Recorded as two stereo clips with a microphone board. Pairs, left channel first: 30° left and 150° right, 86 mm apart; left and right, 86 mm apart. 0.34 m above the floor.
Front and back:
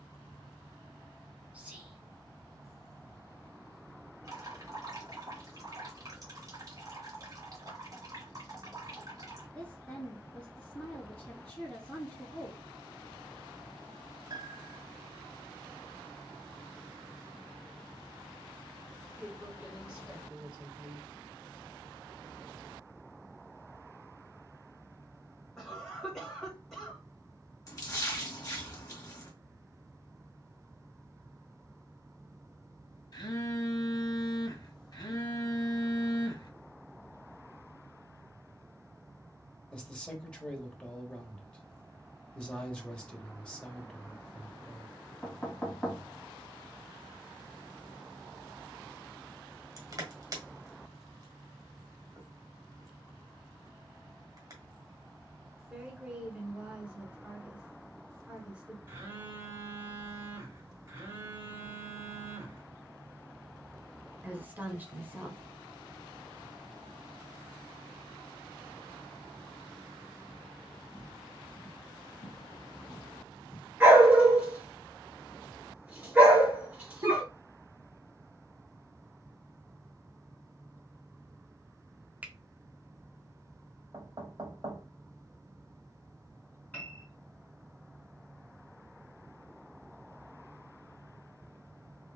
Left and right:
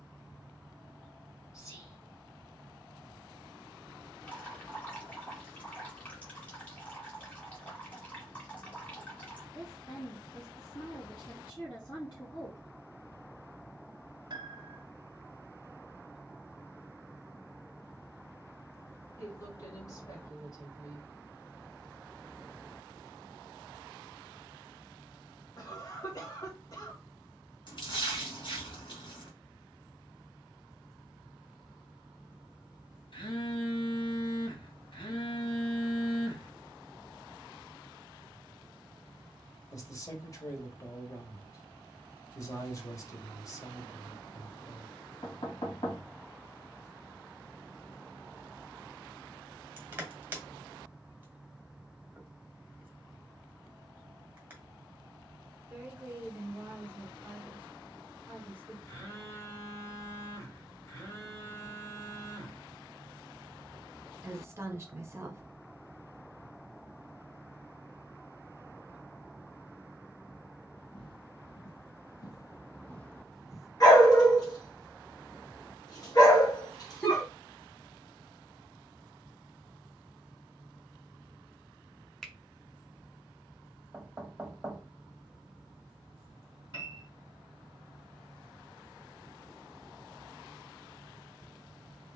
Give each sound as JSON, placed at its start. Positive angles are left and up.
{"t": 1.5, "sound": "whispering", "azimuth_deg": 135, "distance_m": 2.5}
{"t": 4.2, "sound": "dripping", "azimuth_deg": 160, "distance_m": 2.0}
{"t": 9.6, "sound": "a woman speaking", "azimuth_deg": 105, "distance_m": 2.0}
{"t": 14.3, "sound": "a piano", "azimuth_deg": -120, "distance_m": 0.8}
{"t": 19.2, "sound": "a woman speaking", "azimuth_deg": 130, "distance_m": 2.5}
{"t": 25.6, "sound": "a cough", "azimuth_deg": 115, "distance_m": 2.0}
{"t": 27.7, "sound": "a splash", "azimuth_deg": 75, "distance_m": 2.0}
{"t": 33.1, "sound": "a phone buzzing", "azimuth_deg": 70, "distance_m": 0.9}
{"t": 39.7, "sound": "a man speaking", "azimuth_deg": 100, "distance_m": 1.2}
{"t": 45.2, "sound": "knocking", "azimuth_deg": 105, "distance_m": 1.7}
{"t": 49.8, "sound": "crushing", "azimuth_deg": -145, "distance_m": 1.3}
{"t": 55.7, "sound": "a woman speaking", "azimuth_deg": -90, "distance_m": 1.5}
{"t": 58.9, "sound": "a phone buzzing", "azimuth_deg": 145, "distance_m": 2.5}
{"t": 64.2, "sound": "a woman speaking", "azimuth_deg": -100, "distance_m": 1.1}
{"t": 70.9, "sound": "footsteps", "azimuth_deg": 105, "distance_m": 1.0}
{"t": 73.8, "sound": "a dog barking", "azimuth_deg": 135, "distance_m": 2.0}
{"t": 77.0, "sound": "a giggle", "azimuth_deg": 170, "distance_m": 0.7}
{"t": 82.2, "sound": "a finger snap", "azimuth_deg": 165, "distance_m": 0.7}
{"t": 83.9, "sound": "knocking", "azimuth_deg": -170, "distance_m": 1.8}
{"t": 86.7, "sound": "a piano", "azimuth_deg": 100, "distance_m": 2.0}